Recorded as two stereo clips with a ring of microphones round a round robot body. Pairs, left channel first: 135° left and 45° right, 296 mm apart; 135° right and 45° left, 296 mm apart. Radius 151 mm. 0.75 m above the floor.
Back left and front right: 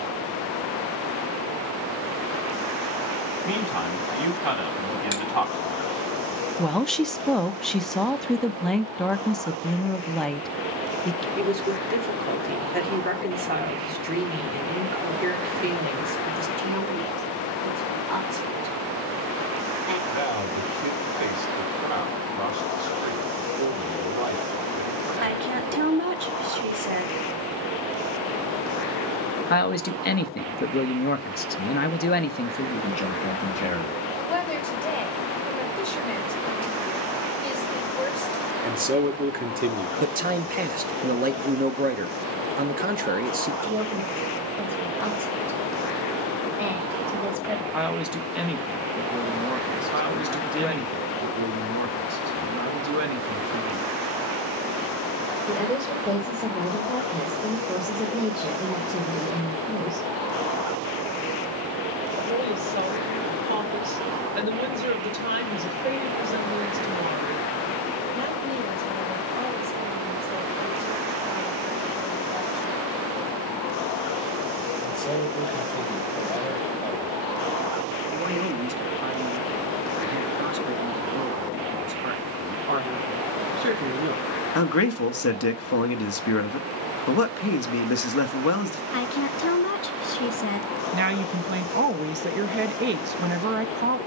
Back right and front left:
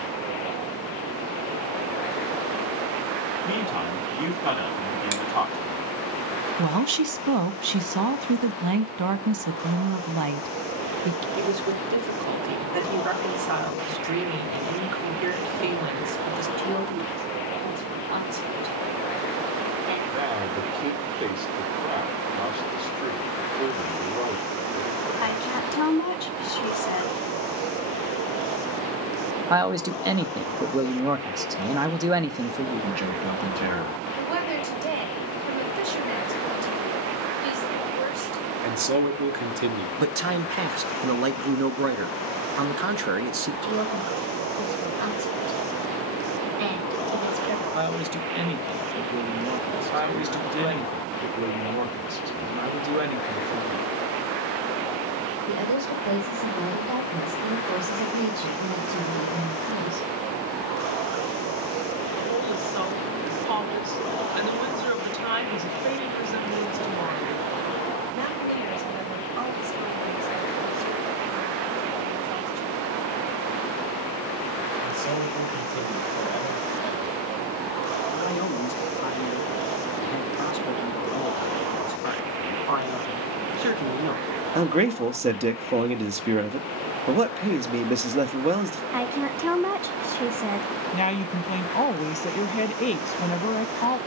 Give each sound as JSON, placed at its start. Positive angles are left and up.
{"t": 3.5, "sound": "a man speaking", "azimuth_deg": -25, "distance_m": 4.0}
{"t": 5.1, "sound": "a finger snap", "azimuth_deg": 30, "distance_m": 1.6}
{"t": 6.6, "sound": "a woman speaking", "azimuth_deg": 45, "distance_m": 0.7}
{"t": 11.4, "sound": "a woman speaking", "azimuth_deg": 15, "distance_m": 2.0}
{"t": 16.6, "sound": "a woman speaking", "azimuth_deg": -15, "distance_m": 5.5}
{"t": 20.1, "sound": "a man speaking", "azimuth_deg": -30, "distance_m": 2.0}
{"t": 25.2, "sound": "a woman speaking", "azimuth_deg": -95, "distance_m": 1.8}
{"t": 29.5, "sound": "a man speaking", "azimuth_deg": 115, "distance_m": 0.7}
{"t": 32.8, "sound": "a man speaking", "azimuth_deg": 70, "distance_m": 1.7}
{"t": 34.2, "sound": "a woman speaking", "azimuth_deg": 50, "distance_m": 3.0}
{"t": 38.6, "sound": "a man speaking", "azimuth_deg": 15, "distance_m": 1.2}
{"t": 40.0, "sound": "a man speaking", "azimuth_deg": 10, "distance_m": 0.9}
{"t": 43.6, "sound": "a woman speaking", "azimuth_deg": 40, "distance_m": 3.0}
{"t": 47.7, "sound": "a man speaking", "azimuth_deg": 35, "distance_m": 1.0}
{"t": 49.9, "sound": "a man speaking", "azimuth_deg": -10, "distance_m": 2.5}
{"t": 55.5, "sound": "a woman speaking", "azimuth_deg": 45, "distance_m": 2.5}
{"t": 62.2, "sound": "a woman speaking", "azimuth_deg": 15, "distance_m": 3.0}
{"t": 68.1, "sound": "a woman speaking", "azimuth_deg": 25, "distance_m": 3.5}
{"t": 74.8, "sound": "a man speaking", "azimuth_deg": 50, "distance_m": 3.0}
{"t": 78.1, "sound": "a man speaking", "azimuth_deg": -90, "distance_m": 0.9}
{"t": 82.7, "sound": "a man speaking", "azimuth_deg": 5, "distance_m": 2.5}
{"t": 84.5, "sound": "a man speaking", "azimuth_deg": 110, "distance_m": 0.8}
{"t": 88.9, "sound": "a woman speaking", "azimuth_deg": 125, "distance_m": 0.8}
{"t": 90.9, "sound": "a woman speaking", "azimuth_deg": -80, "distance_m": 0.5}